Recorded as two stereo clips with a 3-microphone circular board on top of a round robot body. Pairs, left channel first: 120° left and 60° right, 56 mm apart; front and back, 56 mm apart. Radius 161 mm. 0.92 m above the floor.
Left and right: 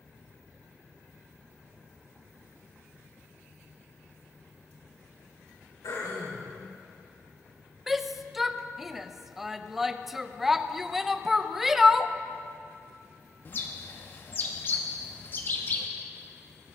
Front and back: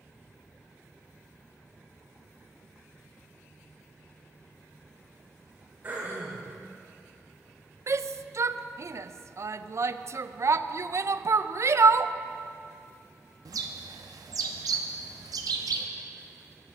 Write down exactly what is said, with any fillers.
Mister Penis, I'd like to wrap you in a burrito.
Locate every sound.
5.8 s throat clearing: 125° left, 6.5 m
7.9 s a shout: 145° right, 0.7 m
13.4 s a bird: 175° left, 0.9 m